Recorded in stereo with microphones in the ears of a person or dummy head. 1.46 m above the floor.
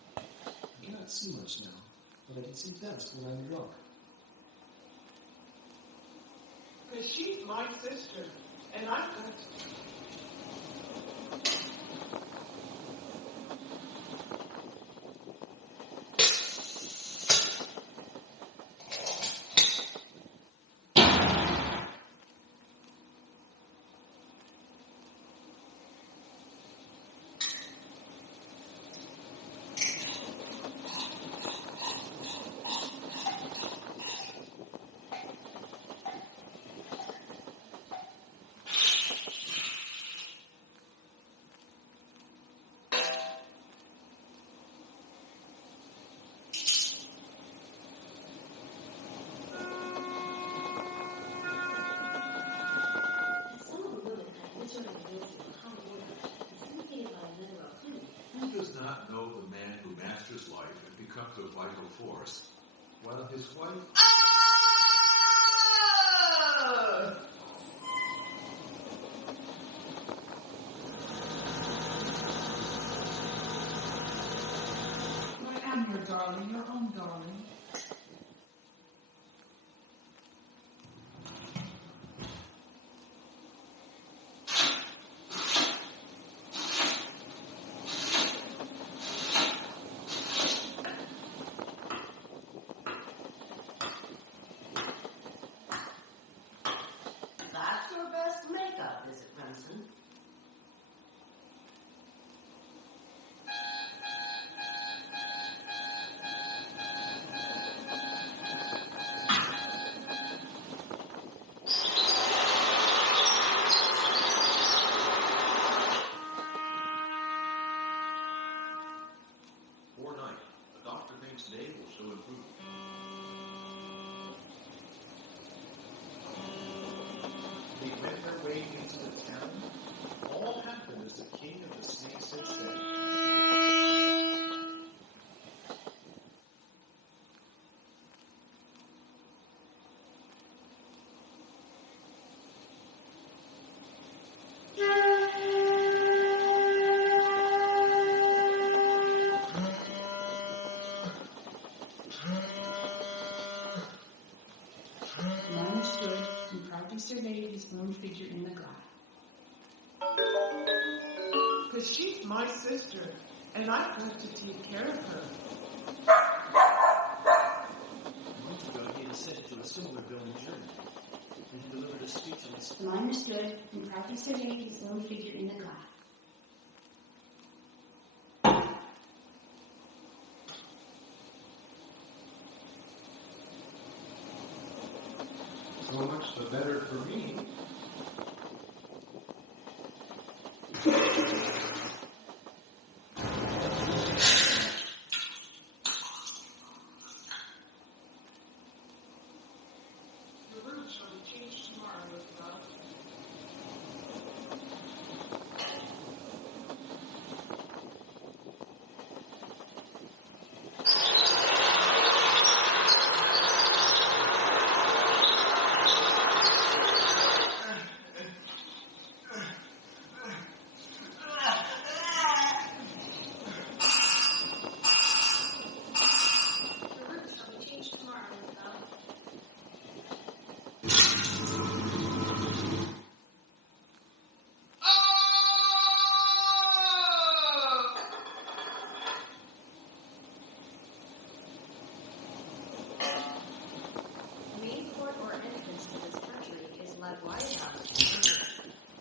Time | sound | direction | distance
0.7 | a man speaking | 90° right | 1.2 m
6.9 | a woman speaking | 5° left (ahead or behind) | 1.9 m
9.5 | keys jangling | 35° right (ahead or behind) | 0.5 m
16.2 | a camera shutter | 5° left (ahead or behind) | 0.7 m
20.9 | a door slam | 30° right (ahead or behind) | 0.6 m
27.4 | crushing | 15° left (ahead or behind) | 0.8 m
30.0 | writing | 20° right (ahead or behind) | 0.9 m
33.2 | dripping | 20° left (ahead or behind) | 0.7 m
38.6 | laughter | 15° right (ahead or behind) | 1.4 m
42.9 | a snare drum | 55° left (ahead or behind) | 1.4 m
46.5 | crumpling | 40° right (ahead or behind) | 1.4 m
49.5 | a flute | centre (ahead or behind) | 1.3 m
53.5 | a woman speaking | 55° left (ahead or behind) | 1.7 m
58.3 | a man speaking | 50° left (ahead or behind) | 0.7 m
64.0 | a scream | 45° left (ahead or behind) | 1.3 m
67.4 | a squeak | 20° left (ahead or behind) | 1.4 m
70.7 | a rattle | 70° left (ahead or behind) | 0.8 m
75.4 | a woman speaking | 40° right (ahead or behind) | 1.4 m
77.7 | a finger snap | 50° left (ahead or behind) | 0.6 m
80.8 | a cupboard door | 35° right (ahead or behind) | 0.5 m
84.5 | chopping | centre (ahead or behind) | 1.8 m
90.8 | chopping | 70° right (ahead or behind) | 0.8 m
97.5 | a woman speaking | 70° right (ahead or behind) | 1.1 m
103.5 | an alarm clock | 45° left (ahead or behind) | 1.4 m
109.3 | a thud | 30° left (ahead or behind) | 2.0 m
111.7 | a bird | 35° left (ahead or behind) | 0.7 m
116.1 | a trumpet | 50° left (ahead or behind) | 1.0 m
120.0 | a man speaking | centre (ahead or behind) | 1.1 m
122.6 | a phone buzzing | 35° left (ahead or behind) | 0.6 m
127.7 | a man speaking | 15° left (ahead or behind) | 1.2 m
132.4 | a violin | 40° right (ahead or behind) | 1.2 m
144.8 | a flute | 40° left (ahead or behind) | 0.5 m
149.4 | a phone buzzing | 40° left (ahead or behind) | 0.5 m
155.5 | a woman speaking | 75° left (ahead or behind) | 0.8 m
160.0 | a ringtone | 10° right (ahead or behind) | 0.8 m
161.7 | a woman speaking | 65° right (ahead or behind) | 0.6 m
166.1 | a dog barking | 10° left (ahead or behind) | 1.3 m
168.3 | a man speaking | 60° left (ahead or behind) | 1.3 m
172.8 | a woman speaking | 35° right (ahead or behind) | 0.8 m
178.4 | a door slam | 15° left (ahead or behind) | 1.3 m
180.5 | a microwave | 30° left (ahead or behind) | 0.9 m
185.8 | a man speaking | 40° left (ahead or behind) | 0.8 m
190.7 | a cough | 45° left (ahead or behind) | 1.0 m
193.2 | breathing | centre (ahead or behind) | 1.6 m
194.8 | chewing | 25° right (ahead or behind) | 0.9 m
200.5 | a woman speaking | 55° left (ahead or behind) | 1.8 m
205.6 | a snare drum | 25° left (ahead or behind) | 1.7 m
210.8 | a bird | 15° right (ahead or behind) | 1.8 m
217.5 | crying | 25° left (ahead or behind) | 1.9 m
223.8 | a doorbell | 25° left (ahead or behind) | 0.8 m
226.9 | a woman speaking | 45° left (ahead or behind) | 1.7 m
230.8 | a splash | 40° right (ahead or behind) | 0.7 m
234.8 | a scream | centre (ahead or behind) | 1.0 m
237.9 | dishes clattering | 5° right (ahead or behind) | 1.1 m
243.0 | a snare drum | 45° left (ahead or behind) | 1.0 m
244.5 | a woman speaking | 75° left (ahead or behind) | 0.7 m
247.3 | a crack | 30° right (ahead or behind) | 0.5 m